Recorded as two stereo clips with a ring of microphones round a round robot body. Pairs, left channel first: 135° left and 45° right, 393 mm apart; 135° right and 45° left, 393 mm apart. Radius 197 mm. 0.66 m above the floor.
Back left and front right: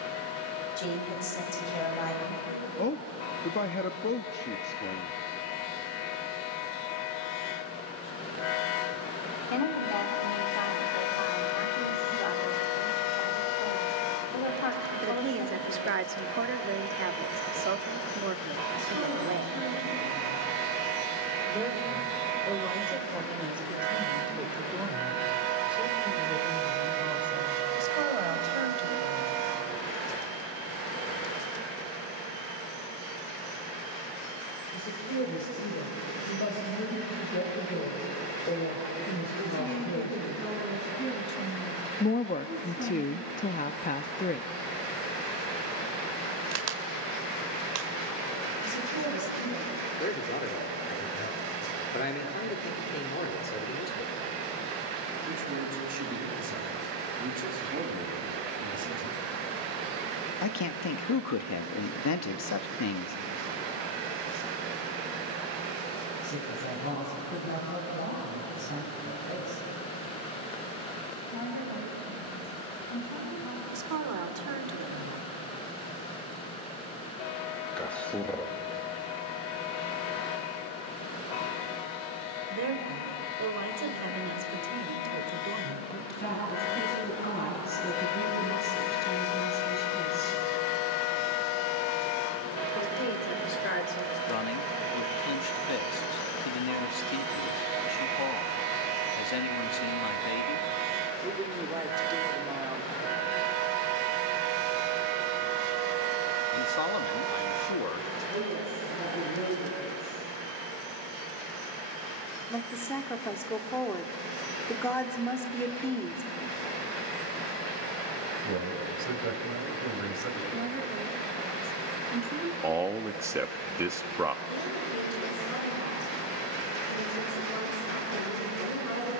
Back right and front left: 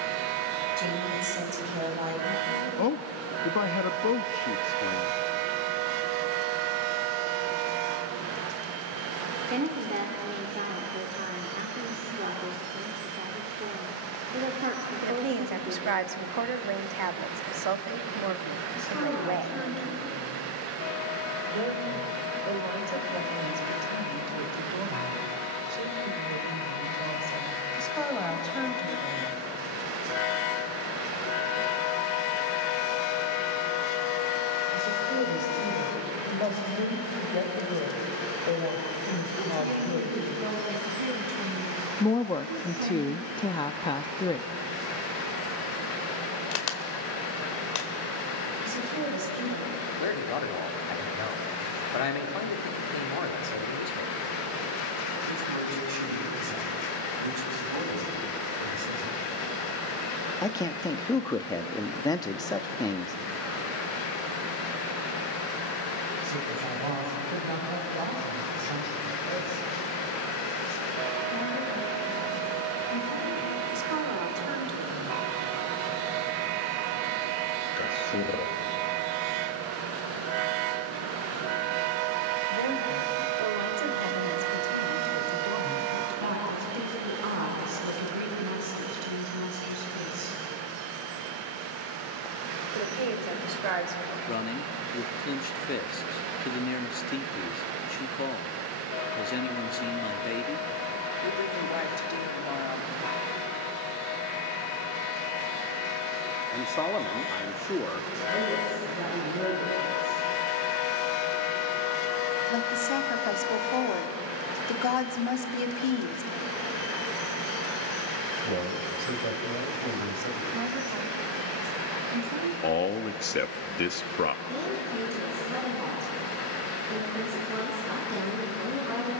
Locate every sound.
0.8 s a woman speaking: 115° left, 3.5 m; by 2.7 s 125° left, 4.5 m
2.8 s a man speaking: 170° right, 0.7 m
9.5 s a woman speaking: 115° left, 1.7 m
15.0 s a woman speaking: 10° left, 1.2 m
18.8 s a woman speaking: 135° left, 8.5 m
21.5 s a woman speaking: 40° left, 3 m
27.8 s a woman speaking: 45° right, 3.5 m
34.7 s a woman speaking: 165° right, 3.5 m
39.3 s a woman speaking: 70° left, 5.5 m
42.0 s a woman speaking: 165° left, 0.6 m
46.5 s a crack: 100° right, 2.5 m
48.6 s a woman speaking: 85° left, 4.5 m
50.0 s a man speaking: 160° right, 2.5 m
55.3 s a man speaking: 25° left, 5 m
60.4 s a man speaking: 150° left, 0.9 m
66.2 s a man speaking: 70° left, 4.5 m
71.3 s a woman speaking: straight behind, 3.5 m
73.7 s a woman speaking: straight ahead, 2.5 m
77.8 s a man speaking: 140° right, 1.2 m
82.5 s a woman speaking: 10° left, 2.5 m
85.9 s a woman speaking: 65° left, 7.5 m
92.8 s a woman speaking: 75° left, 3.5 m
94.3 s a man speaking: 160° left, 1.0 m
101.2 s a woman speaking: 125° right, 2 m
106.5 s a man speaking: 145° left, 1.1 m
108.3 s a woman speaking: 125° left, 7.5 m
112.5 s a woman speaking: 140° right, 1.6 m
118.4 s a man speaking: 15° left, 3.5 m
120.5 s a woman speaking: 20° left, 2.0 m
122.6 s a man speaking: 120° right, 0.8 m
124.5 s a woman speaking: 130° left, 8.5 m